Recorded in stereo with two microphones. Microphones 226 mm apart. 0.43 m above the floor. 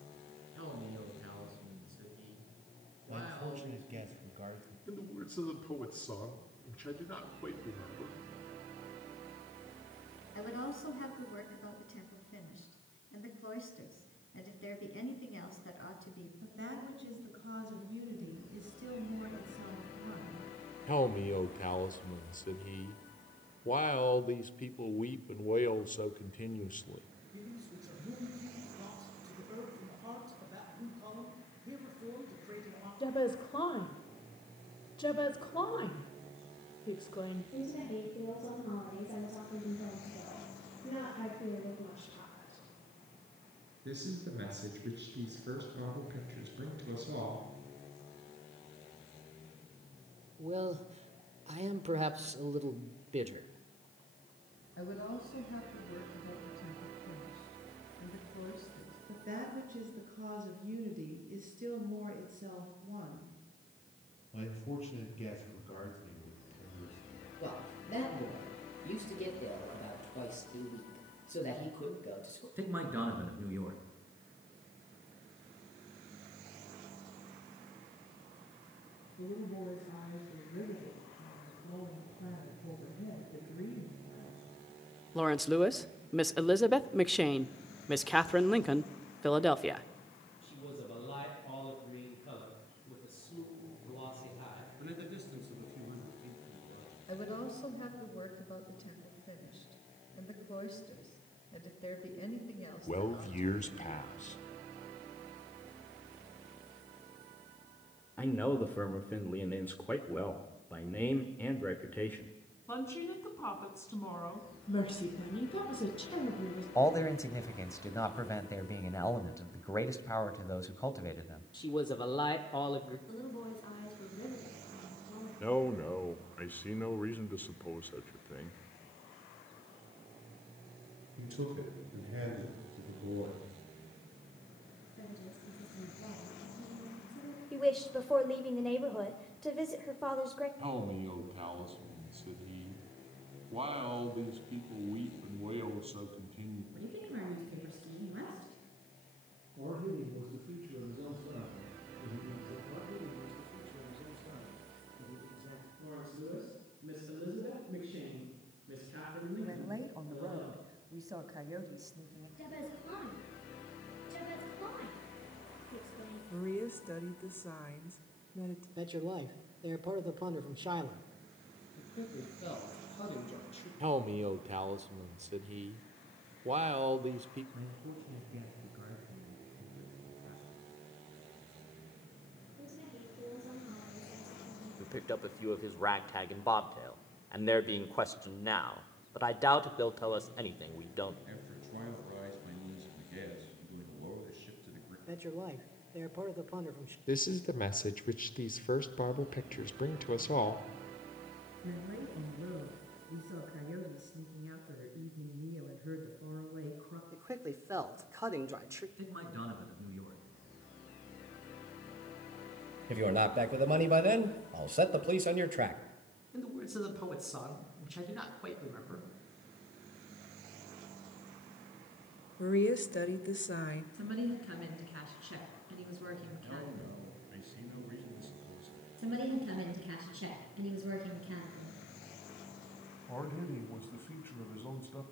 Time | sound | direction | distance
0.6 | a man speaking | 75° right (ahead or behind) | 6.5 m
3.1 | a man speaking | 30° right (ahead or behind) | 2 m
4.9 | a man speaking | 15° left (ahead or behind) | 4.5 m
10.3 | a woman speaking | 65° left (ahead or behind) | 4.5 m
16.4 | a woman speaking | 55° right (ahead or behind) | 5 m
20.9 | a man speaking | 35° left (ahead or behind) | 1.2 m
27.3 | a man speaking | 15° right (ahead or behind) | 7.5 m
33.0 | a woman speaking | 20° left (ahead or behind) | 1.5 m
37.5 | a woman speaking | 30° left (ahead or behind) | 7.5 m
43.9 | a man speaking | 50° right (ahead or behind) | 5 m
50.4 | a man speaking | 30° right (ahead or behind) | 1.4 m
54.8 | a woman speaking | 70° left (ahead or behind) | 3 m
59.1 | a woman speaking | 35° right (ahead or behind) | 5.5 m
64.3 | a man speaking | 30° left (ahead or behind) | 9 m
67.4 | a man speaking | 35° left (ahead or behind) | 8 m
72.6 | a man speaking | 10° right (ahead or behind) | 5.5 m
79.2 | a woman speaking | 50° left (ahead or behind) | 6.5 m
85.2 | a woman speaking | centre (ahead or behind) | 0.7 m
90.4 | a man speaking | 25° left (ahead or behind) | 9.5 m
94.8 | a man speaking | 50° right (ahead or behind) | 5 m
97.1 | a woman speaking | 25° left (ahead or behind) | 5.5 m
102.9 | a man speaking | 35° left (ahead or behind) | 1.6 m
108.2 | a man speaking | 10° left (ahead or behind) | 1.6 m
112.7 | a woman speaking | 10° left (ahead or behind) | 4 m
114.7 | a woman speaking | 25° left (ahead or behind) | 5 m
116.8 | a man speaking | 15° left (ahead or behind) | 1.8 m
121.5 | a man speaking | 20° left (ahead or behind) | 1.3 m
123.1 | a woman speaking | 20° left (ahead or behind) | 5.5 m
125.4 | a man speaking | 10° left (ahead or behind) | 1.2 m
131.2 | a man speaking | 75° right (ahead or behind) | 9 m
135.0 | a woman speaking | 55° left (ahead or behind) | 5.5 m
137.5 | a woman speaking | centre (ahead or behind) | 1.6 m
140.6 | a man speaking | 25° right (ahead or behind) | 3.5 m
146.7 | a woman speaking | 65° right (ahead or behind) | 5.5 m
149.6 | a man speaking | 40° right (ahead or behind) | 7 m
152.7 | a man speaking | 25° right (ahead or behind) | 6 m
155.8 | a woman speaking | 65° right (ahead or behind) | 8.5 m
159.4 | a woman speaking | 15° right (ahead or behind) | 2.5 m
162.4 | a woman speaking | 40° left (ahead or behind) | 9.5 m
166.3 | a woman speaking | 10° left (ahead or behind) | 1.3 m
168.8 | a man speaking | 20° right (ahead or behind) | 1.6 m
171.8 | a man speaking | 25° left (ahead or behind) | 5.5 m
173.8 | a man speaking | 30° right (ahead or behind) | 1.1 m
177.5 | a man speaking | 60° right (ahead or behind) | 3.5 m
182.6 | a woman speaking | 30° right (ahead or behind) | 9.5 m
184.8 | a man speaking | 15° left (ahead or behind) | 1.1 m
191.2 | a man speaking | 55° right (ahead or behind) | 3 m
195.1 | a man speaking | 10° right (ahead or behind) | 1.5 m
197.1 | a man speaking | 40° left (ahead or behind) | 1.1 m
201.6 | a woman speaking | 75° right (ahead or behind) | 5 m
207.1 | a man speaking | 10° right (ahead or behind) | 1.3 m
209.0 | a man speaking | 75° right (ahead or behind) | 5.5 m
212.9 | a man speaking | 40° right (ahead or behind) | 1.7 m
216.3 | a man speaking | centre (ahead or behind) | 5.5 m
222.4 | a woman speaking | 55° left (ahead or behind) | 1.5 m
223.9 | a woman speaking | 80° right | 5.5 m
226.4 | a man speaking | 70° right (ahead or behind) | 3.5 m
229.0 | a woman speaking | 80° right | 8.5 m
233.1 | a man speaking | 10° left (ahead or behind) | 3 m